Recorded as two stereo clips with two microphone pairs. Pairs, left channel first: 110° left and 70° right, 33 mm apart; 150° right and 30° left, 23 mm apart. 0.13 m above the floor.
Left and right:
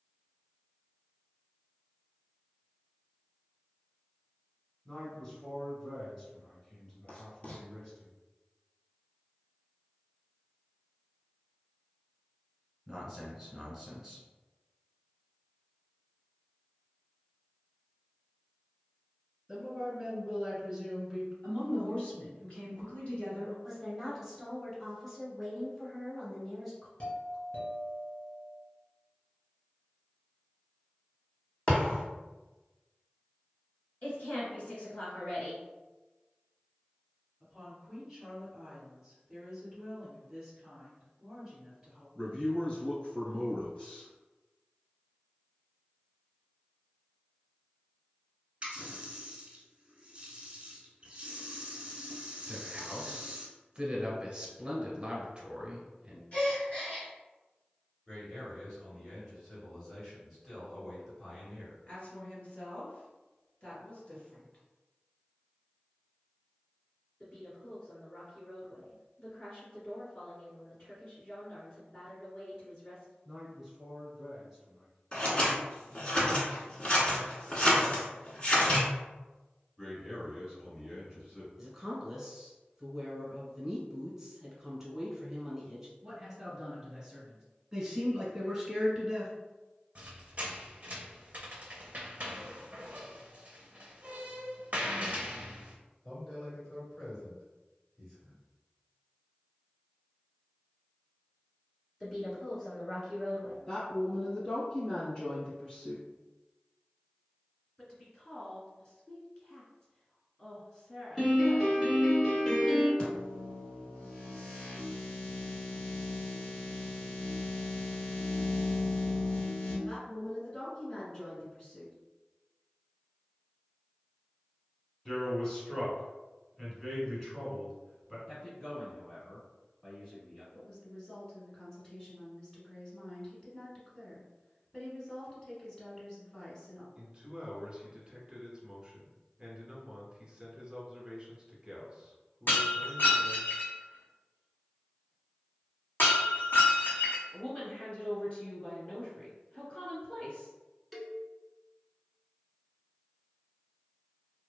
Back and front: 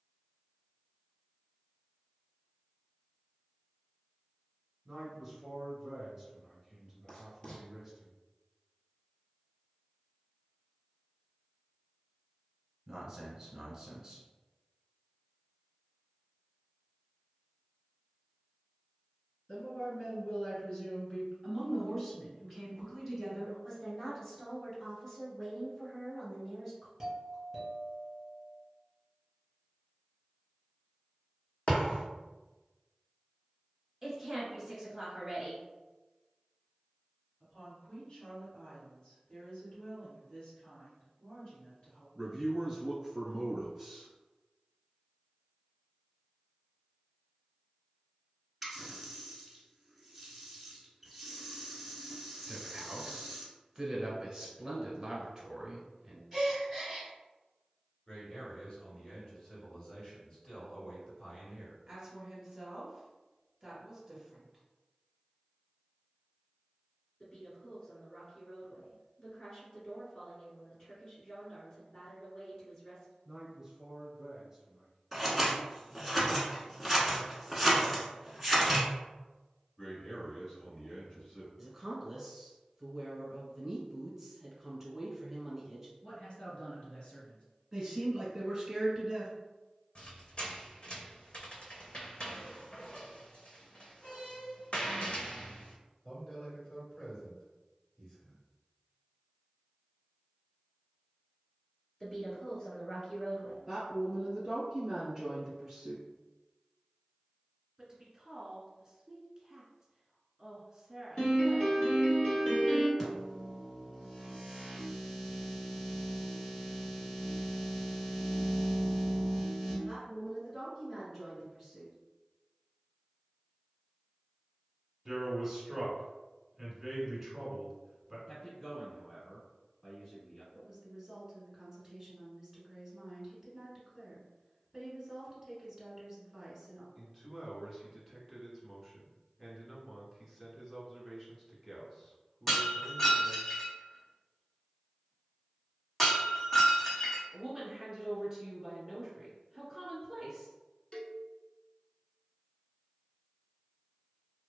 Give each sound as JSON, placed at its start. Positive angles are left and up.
{"t": 4.8, "sound": "a man speaking", "azimuth_deg": 70, "distance_m": 1.2}
{"t": 7.1, "sound": "writing", "azimuth_deg": 155, "distance_m": 1.1}
{"t": 12.9, "sound": "a man speaking", "azimuth_deg": 15, "distance_m": 1.1}
{"t": 19.5, "sound": "a woman speaking", "azimuth_deg": -140, "distance_m": 1.9}
{"t": 21.4, "sound": "a woman speaking", "azimuth_deg": 125, "distance_m": 2.0}
{"t": 23.6, "sound": "a woman speaking", "azimuth_deg": -160, "distance_m": 1.1}
{"t": 27.0, "sound": "a doorbell", "azimuth_deg": 90, "distance_m": 1.9}
{"t": 31.7, "sound": "a thud", "azimuth_deg": 170, "distance_m": 1.1}
{"t": 34.0, "sound": "a woman speaking", "azimuth_deg": 95, "distance_m": 1.7}
{"t": 37.4, "sound": "a woman speaking", "azimuth_deg": -150, "distance_m": 1.6}
{"t": 42.1, "sound": "a man speaking", "azimuth_deg": 70, "distance_m": 1.9}
{"t": 48.6, "sound": "a running tap", "azimuth_deg": -60, "distance_m": 0.8}
{"t": 52.5, "sound": "a man speaking", "azimuth_deg": -55, "distance_m": 1.1}
{"t": 56.3, "sound": "a gasp", "azimuth_deg": 120, "distance_m": 1.9}
{"t": 58.1, "sound": "a man speaking", "azimuth_deg": 180, "distance_m": 1.7}
{"t": 61.9, "sound": "a woman speaking", "azimuth_deg": 95, "distance_m": 1.7}
{"t": 67.2, "sound": "a woman speaking", "azimuth_deg": 150, "distance_m": 1.9}
{"t": 73.2, "sound": "a man speaking", "azimuth_deg": 20, "distance_m": 1.7}
{"t": 75.1, "sound": "scissors", "azimuth_deg": 115, "distance_m": 0.8}
{"t": 79.8, "sound": "a man speaking", "azimuth_deg": -175, "distance_m": 1.7}
{"t": 81.6, "sound": "a woman speaking", "azimuth_deg": -20, "distance_m": 1.0}
{"t": 86.0, "sound": "a man speaking", "azimuth_deg": -140, "distance_m": 1.9}
{"t": 87.7, "sound": "a man speaking", "azimuth_deg": -40, "distance_m": 1.1}
{"t": 90.0, "sound": "a squeak", "azimuth_deg": -120, "distance_m": 0.6}
{"t": 96.0, "sound": "a man speaking", "azimuth_deg": 175, "distance_m": 1.6}
{"t": 102.0, "sound": "a woman speaking", "azimuth_deg": 180, "distance_m": 1.4}
{"t": 103.7, "sound": "a woman speaking", "azimuth_deg": 65, "distance_m": 1.8}
{"t": 107.8, "sound": "a woman speaking", "azimuth_deg": 60, "distance_m": 1.4}
{"t": 111.2, "sound": "a piano", "azimuth_deg": 175, "distance_m": 1.6}
{"t": 113.0, "sound": "a microwave", "azimuth_deg": 130, "distance_m": 1.2}
{"t": 119.8, "sound": "a woman speaking", "azimuth_deg": 90, "distance_m": 1.5}
{"t": 125.0, "sound": "a man speaking", "azimuth_deg": 70, "distance_m": 1.1}
{"t": 128.3, "sound": "a man speaking", "azimuth_deg": 150, "distance_m": 1.5}
{"t": 130.5, "sound": "a woman speaking", "azimuth_deg": 75, "distance_m": 1.1}
{"t": 136.9, "sound": "a man speaking", "azimuth_deg": -100, "distance_m": 1.3}
{"t": 142.5, "sound": "breaking glass", "azimuth_deg": 130, "distance_m": 1.1}
{"t": 147.3, "sound": "a woman speaking", "azimuth_deg": 110, "distance_m": 1.4}
{"t": 150.9, "sound": "a cowbell", "azimuth_deg": -170, "distance_m": 0.6}